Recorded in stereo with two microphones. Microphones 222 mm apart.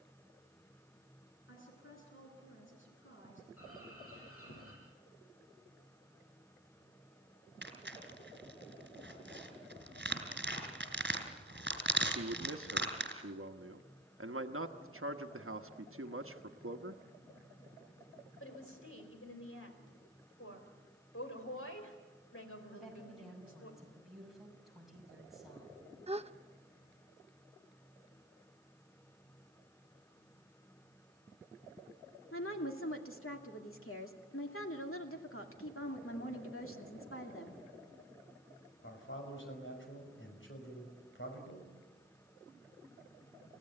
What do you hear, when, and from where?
1.5 s a woman speaking: 65° left (ahead or behind), 10 m
3.6 s a bird: 85° left, 8 m
7.6 s tearing paper: 50° right (ahead or behind), 3 m
12.2 s a man speaking: 70° right (ahead or behind), 1.2 m
18.4 s a woman speaking: 75° left (ahead or behind), 4.5 m
22.7 s a woman speaking: centre (ahead or behind), 6.5 m
26.1 s a gasp: 30° right (ahead or behind), 0.6 m
32.3 s a woman speaking: 70° left (ahead or behind), 2.5 m
38.8 s a man speaking: 60° left (ahead or behind), 5.5 m